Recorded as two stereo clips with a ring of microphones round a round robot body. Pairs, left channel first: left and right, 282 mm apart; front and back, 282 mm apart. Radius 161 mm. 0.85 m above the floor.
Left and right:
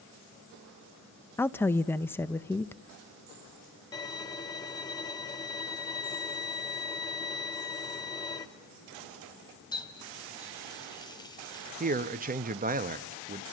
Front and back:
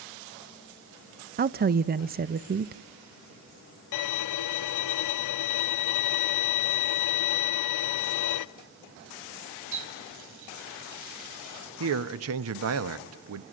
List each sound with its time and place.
1.4 s a woman speaking: 165° left, 0.6 m
3.9 s a violin: 10° left, 0.5 m
9.7 s a running tap: 165° left, 4 m
11.8 s a man speaking: 150° right, 1.1 m